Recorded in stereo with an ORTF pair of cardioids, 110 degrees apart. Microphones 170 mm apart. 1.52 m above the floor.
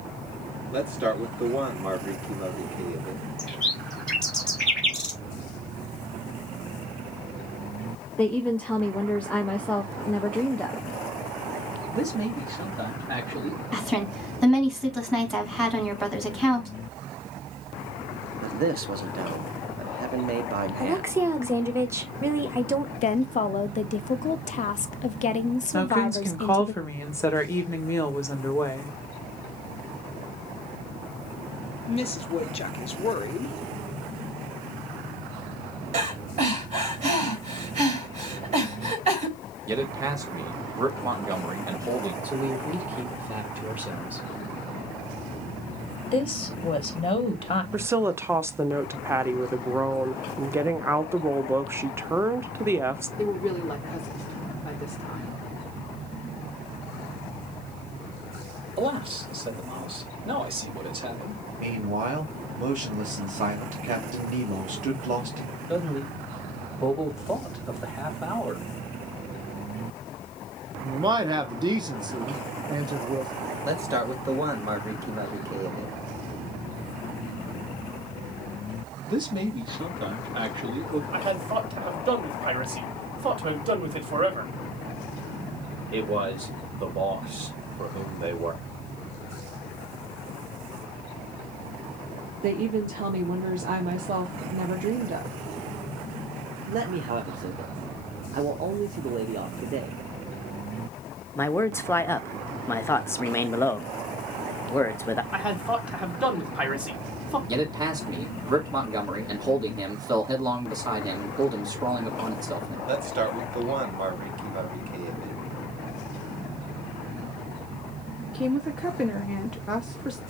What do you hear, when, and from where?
0.7 s a man speaking: 10° right, 3 m
3.4 s a bird: 5° left, 2 m
8.2 s a woman speaking: 10° left, 0.6 m
11.9 s a man speaking: 20° right, 2.5 m
13.7 s a woman speaking: straight ahead, 2.5 m
18.4 s a man speaking: 60° right, 0.9 m
20.8 s a woman speaking: 15° right, 1.1 m
23.0 s a woman speaking: 45° left, 0.6 m
25.7 s a woman speaking: 15° left, 1.3 m
31.9 s a woman speaking: 35° left, 0.8 m
35.9 s breathing: 40° right, 3.5 m
39.7 s a man speaking: 20° right, 1.2 m
42.2 s a man speaking: 10° right, 2 m
46.1 s a woman speaking: 30° left, 1.2 m
47.7 s a woman speaking: 15° right, 0.7 m
53.2 s a woman speaking: 15° left, 1.3 m
58.8 s a man speaking: 35° right, 3 m
61.6 s a man speaking: 50° right, 1.3 m
65.7 s a man speaking: 5° right, 2.5 m
70.8 s a man speaking: 25° right, 0.7 m
73.6 s a man speaking: 20° right, 1.7 m
79.0 s a man speaking: 25° right, 2.5 m
81.1 s a man speaking: 30° right, 3.5 m
85.9 s a man speaking: 45° right, 2 m
92.4 s a woman speaking: 50° right, 0.8 m
96.7 s a man speaking: 50° right, 0.7 m
101.3 s a man speaking: 15° left, 0.7 m
105.3 s a man speaking: 5° right, 1.9 m
107.5 s a man speaking: 25° right, 3 m
112.9 s a man speaking: 55° right, 1.8 m
118.3 s a woman speaking: 5° right, 1.0 m